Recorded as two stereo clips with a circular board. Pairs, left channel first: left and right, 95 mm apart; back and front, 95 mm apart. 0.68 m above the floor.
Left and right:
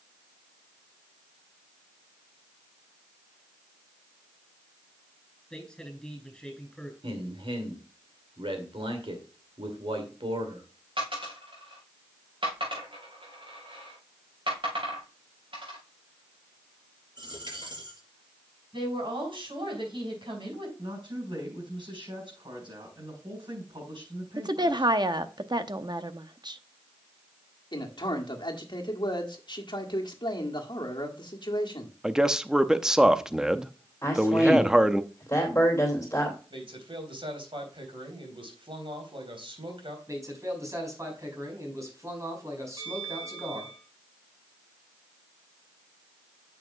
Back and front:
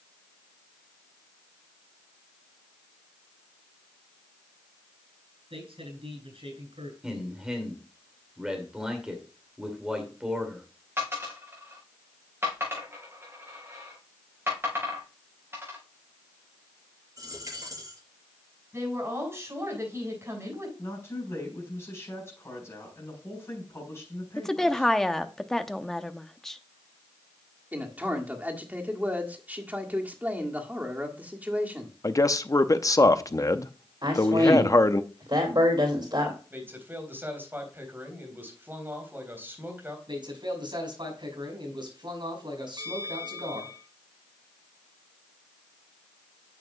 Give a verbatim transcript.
States had indeed been shaping per in Hind, red blanket with white border. They were all sure that he had come in with... Not too late with Missus Shadd's cards out and the whole thing published in the paper. It's a bit high up, but that don't matter much. In a torrent of agitated words, she tried to explain the horror of the situation. I guess we're a bit soft, Ned. I Though we had hard... If that bird doesn't stop... Bates had failed to satisfy Pickering and was flung off like a smoked-out... Bates had failed to satisfy Pickering and was flung off like a smoked-out cigar.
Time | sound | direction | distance
5.5 | a man speaking | 5° left | 5 m
7.0 | a man speaking | 85° right | 2 m
11.0 | a dropped coin | 65° right | 5 m
17.2 | a dropped coin | 55° right | 6.5 m
18.7 | a woman speaking | 65° right | 6 m
20.8 | a woman speaking | 120° right | 4.5 m
24.4 | a woman speaking | 95° right | 0.7 m
27.7 | a man speaking | 70° left | 1.6 m
32.0 | a man speaking | 170° right | 0.6 m
34.0 | a man speaking | 25° left | 2.5 m
36.5 | a man speaking | 70° right | 3.5 m
40.1 | a man speaking | 35° right | 4.5 m
42.8 | a bell | 55° right | 7 m